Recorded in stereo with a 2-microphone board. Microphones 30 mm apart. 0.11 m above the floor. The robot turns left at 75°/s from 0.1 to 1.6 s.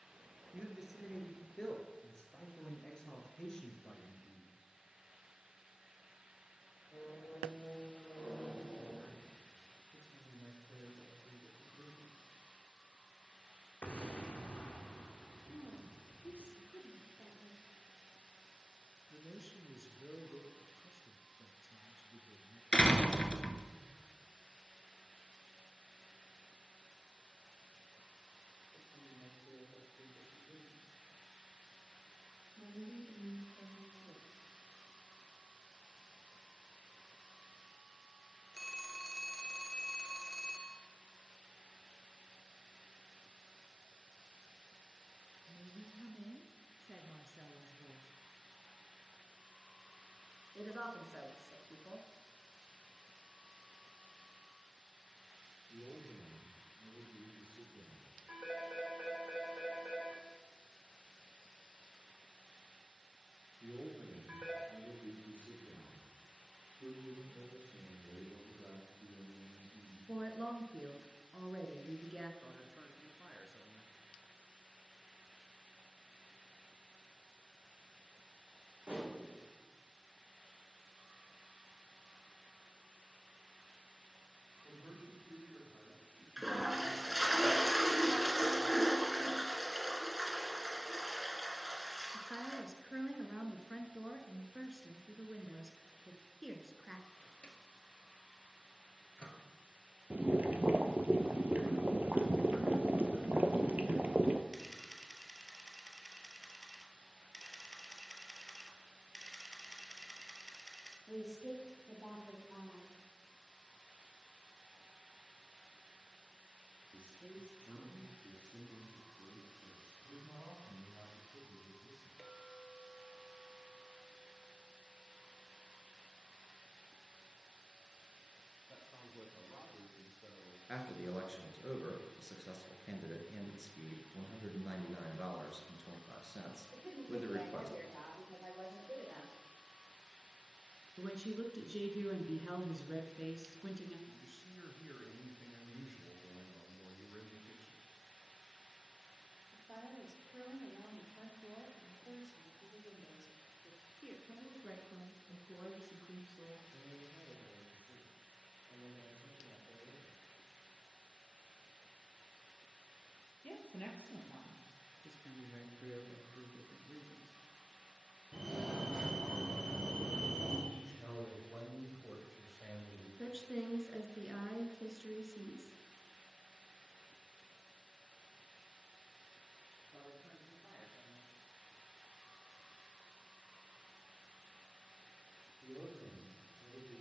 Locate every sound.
0.5 s a man speaking: 145° right, 2 m; by 4.5 s 135° left, 2 m
6.9 s a squeak: 65° left (ahead or behind), 3 m
9.9 s a man speaking: 70° right (ahead or behind), 4 m
13.8 s an explosion: 55° left (ahead or behind), 1.7 m
15.5 s a woman speaking: 55° left (ahead or behind), 3 m
19.1 s a man speaking: centre (ahead or behind), 1.4 m
22.7 s a door slam: 35° left (ahead or behind), 1.0 m
28.7 s a man speaking: 10° left (ahead or behind), 5 m
32.5 s a woman speaking: 75° right (ahead or behind), 5 m
38.5 s a phone ringing: 15° left (ahead or behind), 1.3 m
45.5 s a woman speaking: centre (ahead or behind), 1.2 m
50.5 s a woman speaking: 15° left (ahead or behind), 1.1 m
55.7 s a man speaking: 50° right (ahead or behind), 5.5 m
58.3 s a phone ringing: 80° right, 5 m
63.6 s a man speaking: 55° right (ahead or behind), 6 m
70.1 s a woman speaking: 20° left (ahead or behind), 1.2 m
72.4 s a man speaking: 10° right (ahead or behind), 1.4 m
78.9 s dishes clattering: 55° right (ahead or behind), 5.5 m
84.6 s a man speaking: 55° right (ahead or behind), 6 m
86.4 s a toilet flushing: 20° right (ahead or behind), 1.4 m
92.1 s a woman speaking: 25° left (ahead or behind), 1.2 m
97.2 s a microwave: 40° left (ahead or behind), 1.7 m
100.1 s boiling: 65° right (ahead or behind), 0.9 m
104.5 s a camera shutter: 20° left (ahead or behind), 1.3 m
111.1 s a woman speaking: 5° right (ahead or behind), 3 m
116.9 s a man speaking: 30° left (ahead or behind), 2 m
120.0 s a man speaking: 15° right (ahead or behind), 4 m
122.2 s a clink: centre (ahead or behind), 1.2 m
128.7 s a man speaking: 20° left (ahead or behind), 3 m
130.7 s a man speaking: 5° left (ahead or behind), 1.6 m
136.7 s a woman speaking: 70° right (ahead or behind), 5.5 m
141.0 s a woman speaking: 15° left (ahead or behind), 1.1 m
144.1 s a man speaking: 10° right (ahead or behind), 1.7 m
149.5 s a woman speaking: 10° left (ahead or behind), 2 m
154.2 s a woman speaking: 15° right (ahead or behind), 1.6 m
156.7 s a man speaking: 55° right (ahead or behind), 3 m
163.4 s a woman speaking: 50° left (ahead or behind), 2.5 m
165.0 s a man speaking: 10° right (ahead or behind), 1.3 m
168.3 s a fire alarm: 25° right (ahead or behind), 3.5 m
170.7 s a man speaking: 15° right (ahead or behind), 4 m
173.2 s a woman speaking: 20° right (ahead or behind), 1.3 m
179.9 s a man speaking: 30° left (ahead or behind), 2 m
185.6 s a man speaking: 40° right (ahead or behind), 5 m